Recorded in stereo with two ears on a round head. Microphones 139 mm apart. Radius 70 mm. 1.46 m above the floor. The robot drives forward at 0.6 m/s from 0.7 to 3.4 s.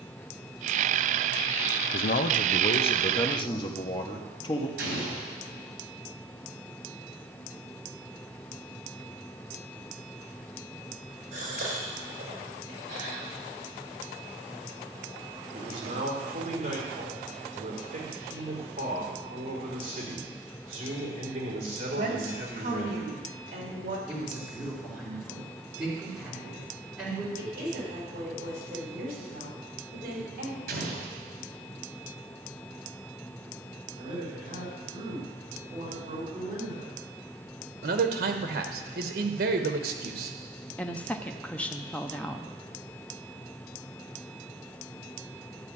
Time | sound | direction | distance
1.9 | a man speaking | 65° left (ahead or behind) | 0.7 m
4.8 | an explosion | 65° right (ahead or behind) | 5 m
11.3 | a gasp | 55° right (ahead or behind) | 6 m
15.5 | a man speaking | 45° right (ahead or behind) | 4.5 m
21.9 | a woman speaking | 55° right (ahead or behind) | 3.5 m
24.1 | a woman speaking | 10° right (ahead or behind) | 4 m
27.4 | a woman speaking | 65° right (ahead or behind) | 5 m
30.7 | an explosion | 65° right (ahead or behind) | 2.5 m
34.0 | a man speaking | 40° right (ahead or behind) | 6 m
37.8 | a man speaking | 70° right (ahead or behind) | 1.3 m
40.8 | a woman speaking | 10° left (ahead or behind) | 0.6 m